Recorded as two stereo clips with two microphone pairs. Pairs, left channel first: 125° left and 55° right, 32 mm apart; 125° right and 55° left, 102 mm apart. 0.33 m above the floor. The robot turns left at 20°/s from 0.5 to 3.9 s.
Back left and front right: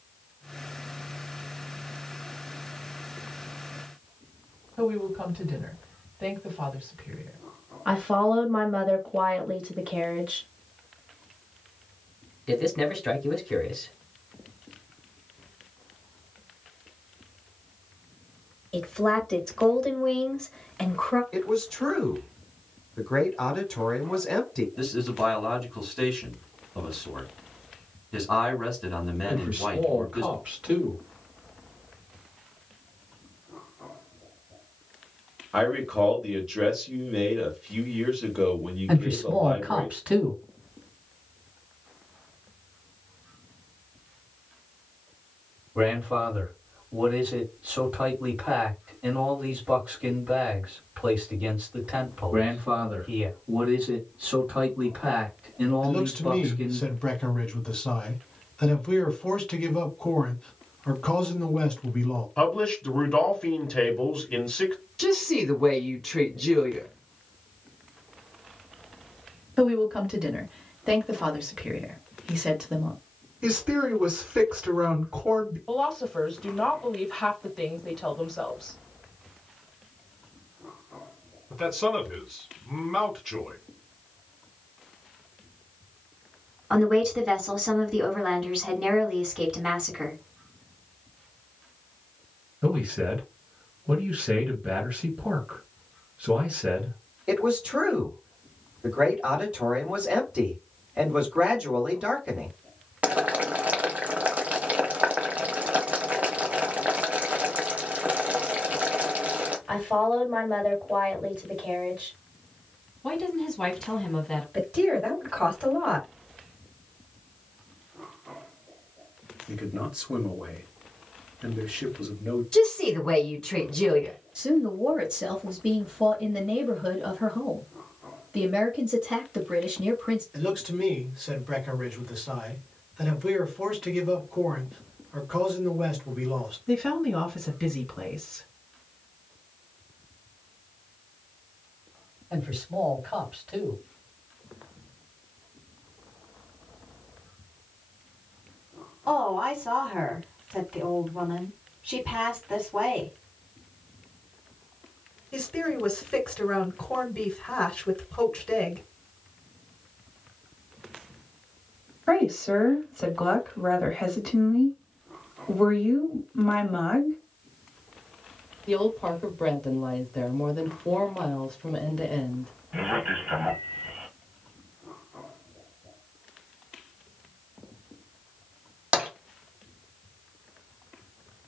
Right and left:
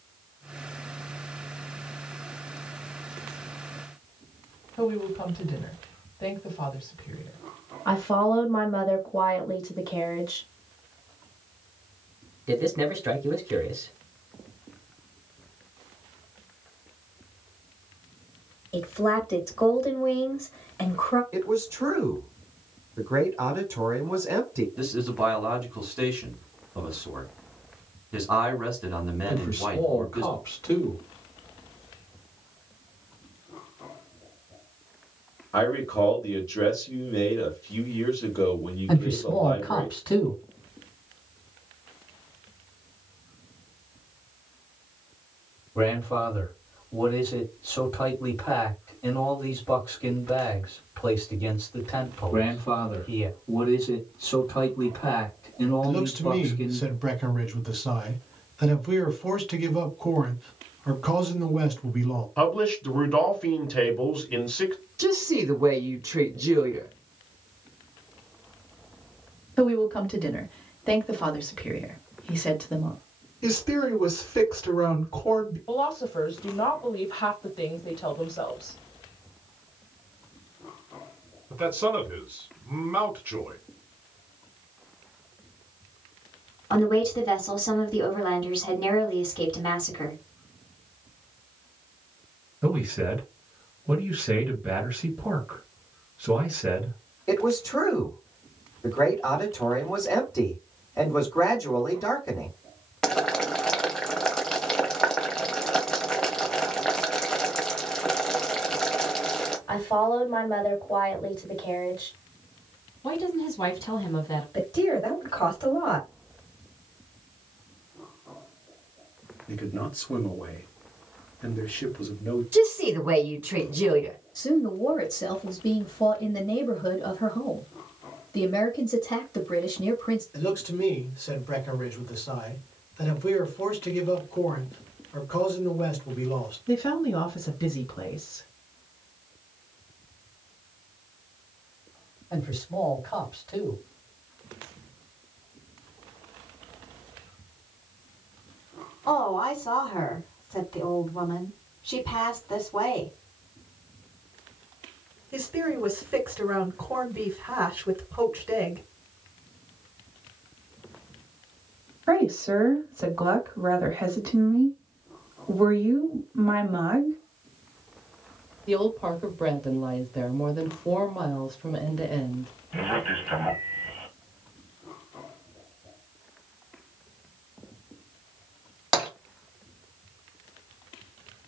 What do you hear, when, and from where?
4.8 s a woman speaking: 85° right, 2.0 m
7.8 s a woman speaking: 85° right, 1.2 m
12.5 s a man speaking: 45° left, 1.0 m
18.7 s a woman speaking: 160° right, 1.0 m
21.3 s a man speaking: 60° left, 1.0 m
24.8 s a man speaking: 5° right, 1.5 m
29.3 s a man speaking: 75° right, 1.7 m
35.5 s a man speaking: 100° right, 1.0 m
38.9 s a man speaking: 85° right, 2 m
45.8 s a man speaking: 75° right, 2.0 m
52.3 s a man speaking: 80° right, 1.6 m
55.8 s a man speaking: 145° left, 0.9 m
62.4 s a man speaking: 165° left, 1.1 m
65.0 s a woman speaking: 40° left, 1.0 m
69.6 s a woman speaking: 60° right, 0.9 m
73.4 s a woman speaking: 80° right, 2.0 m
75.7 s a woman speaking: 140° right, 1.6 m
81.5 s a man speaking: 15° left, 1.3 m
86.7 s a woman speaking: 110° right, 1.9 m
92.6 s a man speaking: 20° right, 1.8 m
97.3 s a man speaking: 80° right, 1.9 m
103.0 s boiling: 40° right, 0.6 m
109.7 s a woman speaking: 85° right, 2.0 m
113.0 s a woman speaking: 145° right, 1.8 m
114.5 s a woman speaking: 90° right, 1.9 m
119.5 s a man speaking: 65° right, 0.9 m
122.5 s a woman speaking: 90° left, 1.4 m
124.3 s a woman speaking: 95° right, 1.3 m
130.3 s a man speaking: 105° right, 1.5 m
136.7 s a woman speaking: 150° right, 1.8 m
142.3 s a man speaking: 90° right, 2 m
149.1 s a woman speaking: 95° right, 1.9 m
155.3 s a woman speaking: 110° left, 1.0 m
162.1 s a woman speaking: 35° left, 0.9 m
168.7 s a woman speaking: 150° left, 0.9 m
172.7 s a man speaking: 30° right, 1.6 m
178.9 s tapping: 25° right, 1.5 m